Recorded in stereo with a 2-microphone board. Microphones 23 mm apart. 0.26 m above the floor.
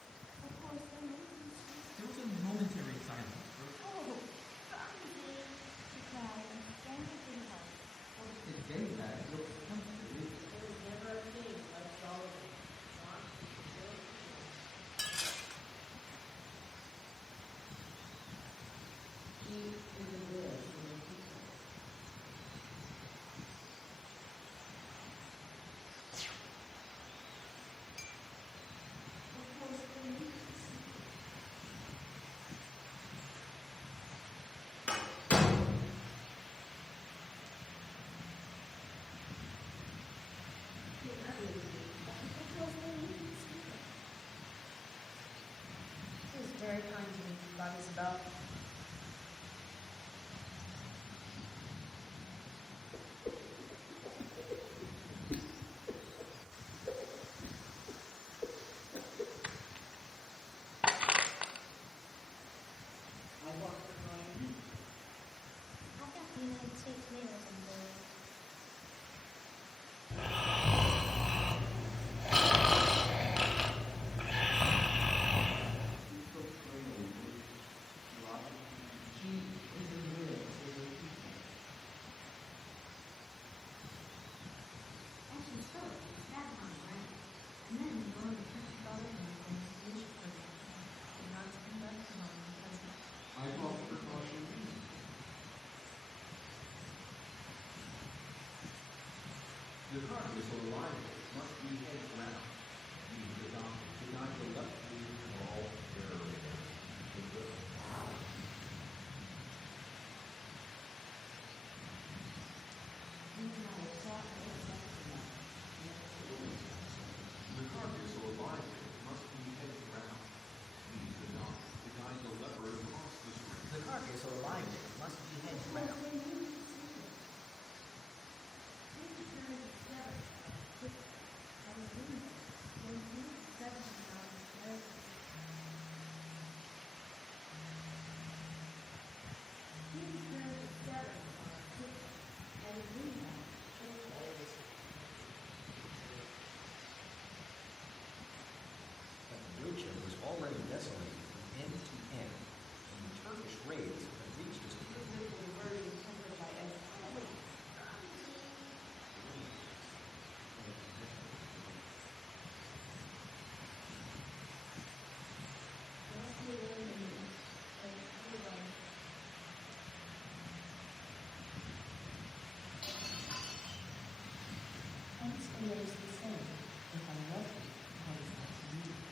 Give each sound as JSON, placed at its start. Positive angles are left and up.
{"t": 0.4, "sound": "a woman speaking", "side_deg": -20, "distance_m": 1.7}
{"t": 2.0, "sound": "a man speaking", "side_deg": -20, "distance_m": 1.4}
{"t": 3.8, "sound": "a woman speaking", "side_deg": 40, "distance_m": 1.2}
{"t": 8.5, "sound": "a man speaking", "side_deg": 50, "distance_m": 1.7}
{"t": 10.5, "sound": "a woman speaking", "side_deg": 20, "distance_m": 1.5}
{"t": 15.0, "sound": "dishes clattering", "side_deg": -15, "distance_m": 0.8}
{"t": 19.3, "sound": "a woman speaking", "side_deg": 40, "distance_m": 4.0}
{"t": 26.1, "sound": "a gunshot", "side_deg": 25, "distance_m": 1.3}
{"t": 28.0, "sound": "a clink", "side_deg": 0, "distance_m": 0.9}
{"t": 29.3, "sound": "a woman speaking", "side_deg": 20, "distance_m": 4.0}
{"t": 34.9, "sound": "a door slam", "side_deg": 70, "distance_m": 3.0}
{"t": 41.0, "sound": "a woman speaking", "side_deg": 65, "distance_m": 3.0}
{"t": 42.4, "sound": "a woman speaking", "side_deg": 0, "distance_m": 1.1}
{"t": 46.3, "sound": "a woman speaking", "side_deg": -15, "distance_m": 1.2}
{"t": 52.9, "sound": "a whoosh", "side_deg": 80, "distance_m": 1.0}
{"t": 59.4, "sound": "crushing", "side_deg": -55, "distance_m": 0.5}
{"t": 63.4, "sound": "a man speaking", "side_deg": 40, "distance_m": 5.5}
{"t": 66.0, "sound": "a woman speaking", "side_deg": 15, "distance_m": 0.9}
{"t": 70.1, "sound": "snoring", "side_deg": -25, "distance_m": 0.7}
{"t": 76.1, "sound": "a man speaking", "side_deg": 50, "distance_m": 2.5}
{"t": 79.1, "sound": "a woman speaking", "side_deg": 35, "distance_m": 1.6}
{"t": 85.3, "sound": "a woman speaking", "side_deg": 40, "distance_m": 2.5}
{"t": 88.7, "sound": "a woman speaking", "side_deg": 10, "distance_m": 1.4}
{"t": 93.3, "sound": "a man speaking", "side_deg": 30, "distance_m": 1.9}
{"t": 99.9, "sound": "a man speaking", "side_deg": 25, "distance_m": 1.3}
{"t": 104.8, "sound": "a man speaking", "side_deg": 0, "distance_m": 3.5}
{"t": 107.6, "sound": "a whoosh", "side_deg": 0, "distance_m": 1.1}
{"t": 113.3, "sound": "a woman speaking", "side_deg": 45, "distance_m": 2.0}
{"t": 116.1, "sound": "a man speaking", "side_deg": 25, "distance_m": 3.0}
{"t": 117.5, "sound": "a man speaking", "side_deg": 25, "distance_m": 1.7}
{"t": 123.7, "sound": "a man speaking", "side_deg": -10, "distance_m": 1.3}
{"t": 125.5, "sound": "a woman speaking", "side_deg": 50, "distance_m": 2.0}
{"t": 129.0, "sound": "a woman speaking", "side_deg": 65, "distance_m": 3.0}
{"t": 135.3, "sound": "a phone buzzing", "side_deg": -25, "distance_m": 1.5}
{"t": 139.9, "sound": "a woman speaking", "side_deg": 40, "distance_m": 4.0}
{"t": 144.0, "sound": "a man speaking", "side_deg": 5, "distance_m": 2.0}
{"t": 149.3, "sound": "a man speaking", "side_deg": 10, "distance_m": 1.1}
{"t": 154.8, "sound": "a woman speaking", "side_deg": 5, "distance_m": 1.5}
{"t": 156.8, "sound": "a woman speaking", "side_deg": 0, "distance_m": 3.5}
{"t": 159.1, "sound": "a man speaking", "side_deg": 35, "distance_m": 2.5}
{"t": 166.1, "sound": "a woman speaking", "side_deg": 20, "distance_m": 2.0}
{"t": 172.8, "sound": "breaking glass", "side_deg": 30, "distance_m": 4.5}
{"t": 175.2, "sound": "a woman speaking", "side_deg": 0, "distance_m": 1.1}